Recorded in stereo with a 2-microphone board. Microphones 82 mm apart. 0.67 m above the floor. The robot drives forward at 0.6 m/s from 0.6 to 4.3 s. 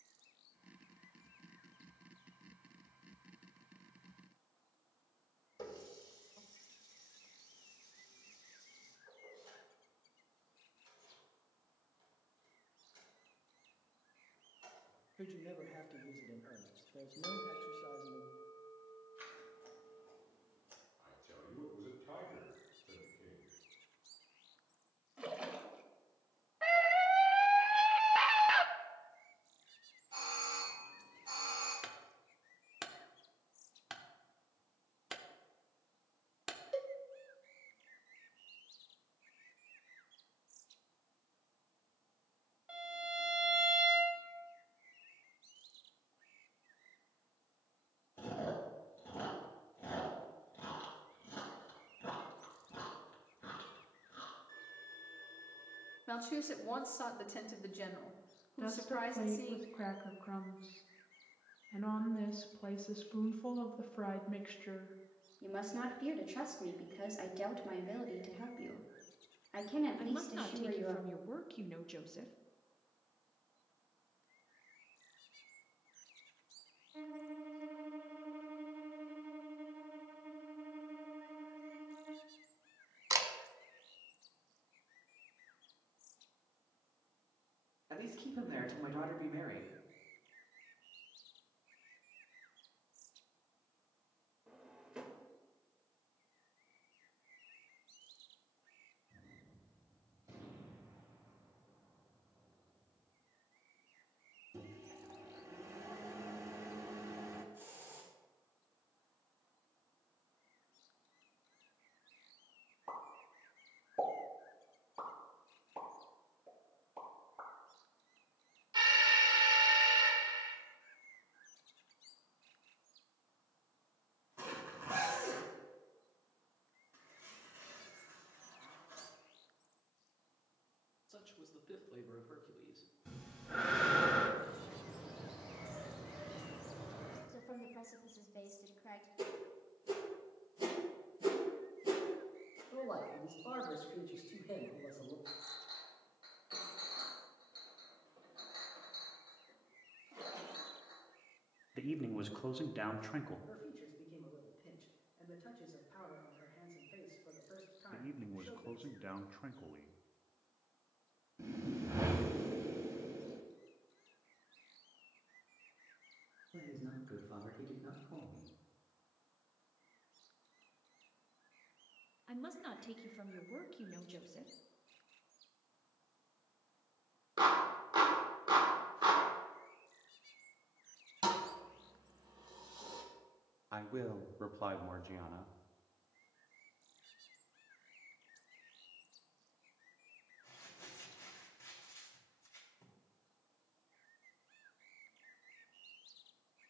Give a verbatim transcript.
Could you never have to use it in earnest? There's no exercise in the... I tell you, it was a tiger, said the king. Malchus at once sought the tent of the general, who, Dust surprised a plate at seeing with cracker crumbs, and on this place a spoonful of the fried mixture. You must not fear to trust me, because I doubt my ability to help you. I can at I least must assure not take you from your work, you know, Joseph. At least keep him there till my daughter be married. Such was the fifth labor of Hercules. So from the precipice's base did cragged... No life in these barbarous creatures to him who was alone. The evening was closing down tranquil. Her features became a little pinched, and the touches of powder on her handsome face for the first time. The evening was closing down tranquilly. That is not good, Father. He did not call me. I must not take you from your work, you know, Joseph. I will, replied Morgiana.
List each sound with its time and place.
5.6 s a running tap: 50° left (ahead or behind), 1.5 m
9.1 s keys jangling: 70° right (ahead or behind), 4 m
15.2 s a man speaking: centre (ahead or behind), 0.9 m
17.2 s a bell: 60° left (ahead or behind), 0.7 m
19.2 s scissors: 30° right (ahead or behind), 3 m
21.0 s a man speaking: 40° right (ahead or behind), 4 m
25.2 s a splash: 10° right (ahead or behind), 0.8 m
26.6 s a scream: 5° right (ahead or behind), 0.6 m
30.1 s a doorbell: 80° right, 5 m
31.8 s a clunk: 5° right (ahead or behind), 0.8 m
36.7 s a cowbell: 5° right (ahead or behind), 0.8 m
42.7 s a violin: 15° right (ahead or behind), 2.0 m
48.2 s chewing: 25° left (ahead or behind), 2.5 m
54.5 s a violin: 50° left (ahead or behind), 1.9 m
56.1 s a woman speaking: 25° left (ahead or behind), 0.9 m
58.6 s a woman speaking: 15° left (ahead or behind), 0.9 m
65.4 s a woman speaking: 10° right (ahead or behind), 1.6 m
70.0 s a woman speaking: 5° left (ahead or behind), 0.6 m
76.9 s a violin: 20° right (ahead or behind), 0.7 m
83.1 s a camera shutter: 45° right (ahead or behind), 0.7 m
87.9 s a man speaking: 60° right (ahead or behind), 1.6 m
94.5 s a drawer: 10° right (ahead or behind), 0.8 m
99.1 s a gunshot: 45° right (ahead or behind), 3.5 m
104.5 s a microwave: 40° right (ahead or behind), 1.0 m
107.5 s a hiss: 25° right (ahead or behind), 3.5 m
112.9 s a pop: 20° right (ahead or behind), 3 m
118.7 s an alarm: 65° right (ahead or behind), 1.2 m
124.4 s a zipper: 30° right (ahead or behind), 3 m
131.1 s a man speaking: centre (ahead or behind), 1.2 m
133.1 s breathing: 5° left (ahead or behind), 3 m
134.4 s a bird: 15° right (ahead or behind), 3.5 m
137.3 s a woman speaking: 30° left (ahead or behind), 0.9 m
139.2 s a whoosh: 80° right, 3.5 m
142.7 s a man speaking: 50° left (ahead or behind), 2.5 m
145.2 s a clink: 75° right (ahead or behind), 2.5 m
150.1 s a splash: 40° right (ahead or behind), 1.2 m
151.8 s a man speaking: 5° left (ahead or behind), 0.9 m
153.5 s a man speaking: 10° left (ahead or behind), 3 m
157.9 s a man speaking: 15° right (ahead or behind), 0.5 m
161.4 s a whoosh: 35° right (ahead or behind), 0.9 m
166.5 s a man speaking: 70° right (ahead or behind), 1.4 m
172.3 s a woman speaking: 5° right (ahead or behind), 0.7 m
177.4 s a clap: 65° right (ahead or behind), 1.6 m
181.2 s a thud: 65° right (ahead or behind), 2 m
183.7 s a man speaking: 40° right (ahead or behind), 0.6 m
190.4 s crumpling: 30° left (ahead or behind), 3 m